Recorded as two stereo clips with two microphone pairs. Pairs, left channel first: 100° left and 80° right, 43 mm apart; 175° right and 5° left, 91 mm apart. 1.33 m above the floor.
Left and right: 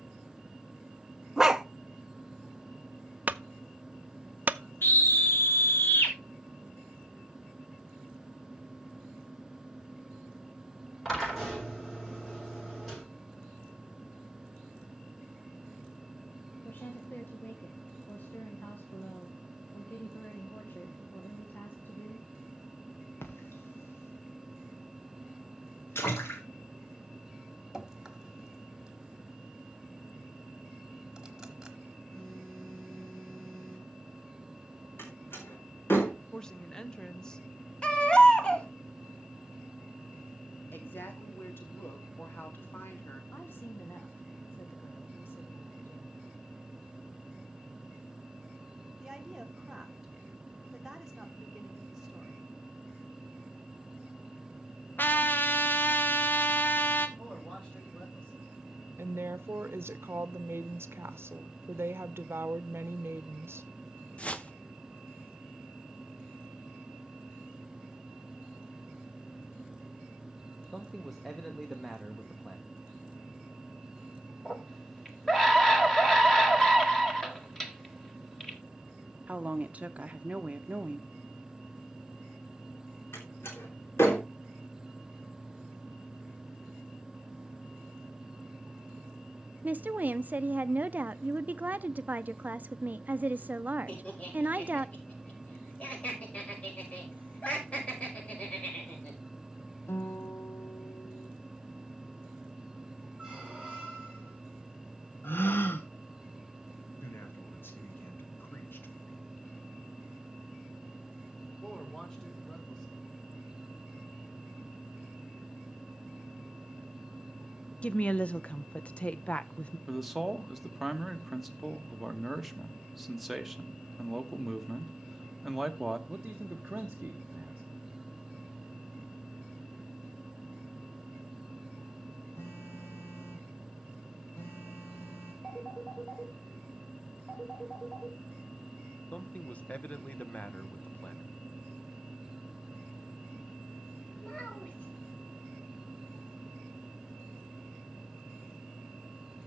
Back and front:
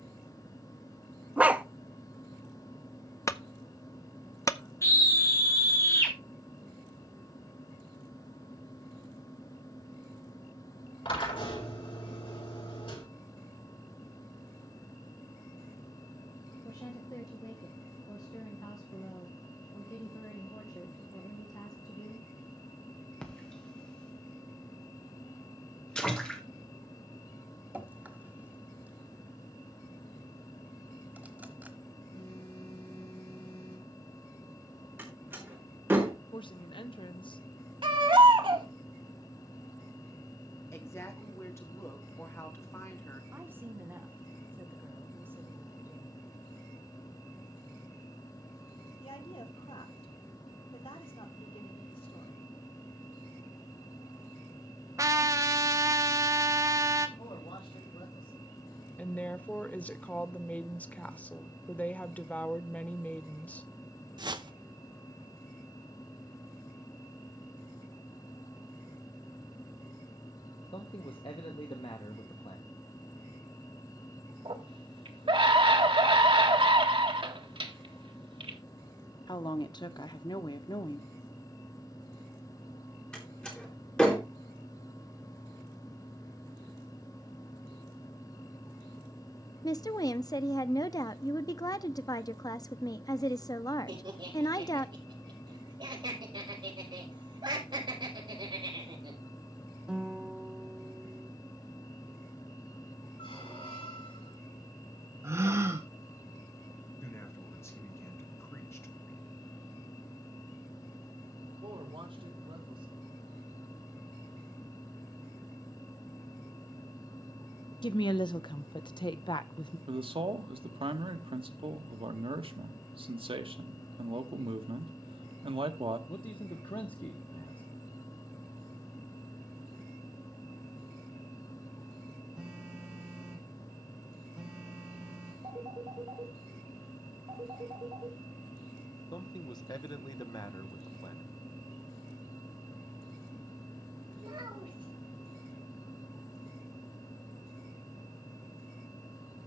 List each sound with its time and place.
1.4 s a dog barking: 25° right, 0.7 m
3.3 s a clunk: 125° right, 0.5 m
4.8 s a scream: 125° left, 1.0 m
11.1 s a drill: straight behind, 7.5 m
16.6 s a woman speaking: 140° left, 1.4 m
23.2 s a splash: 105° left, 1.9 m
27.7 s dripping: 25° right, 1.2 m
32.1 s a phone buzzing: 175° left, 4 m
35.0 s a door slam: 75° left, 4 m
36.3 s a woman speaking: 170° left, 1.0 m
37.8 s a baby crying: 30° left, 1.5 m
40.7 s a woman speaking: 125° left, 2.5 m
43.3 s a woman speaking: 70° left, 1.8 m
49.0 s a woman speaking: 165° right, 2 m
55.0 s a trumpet: 60° left, 1.0 m
57.2 s a man speaking: 170° left, 6 m
59.0 s a woman speaking: 100° right, 0.8 m
64.2 s a whoosh: 40° left, 0.8 m
70.7 s a man speaking: 175° right, 1.3 m
74.5 s a scream: 15° left, 1.9 m
79.3 s a woman speaking: 140° right, 0.9 m
83.1 s a door slam: 105° left, 4 m
89.6 s a woman speaking: 130° right, 0.6 m
93.9 s laughter: 40° left, 5.5 m
99.9 s a guitar: 85° left, 0.6 m
103.2 s a squeak: 165° right, 7 m
105.2 s a gasp: 65° left, 1.1 m
107.0 s a man speaking: 125° left, 2 m
111.6 s a man speaking: 20° left, 3.5 m
117.8 s a woman speaking: 155° left, 0.7 m
119.9 s a man speaking: 5° left, 1.2 m
126.1 s a man speaking: 155° right, 1.1 m
132.3 s a phone buzzing: 85° left, 2.5 m
135.4 s a phone ringing: 25° left, 3.5 m
139.1 s a man speaking: 150° left, 1.0 m
144.2 s a child speaking: 35° left, 5 m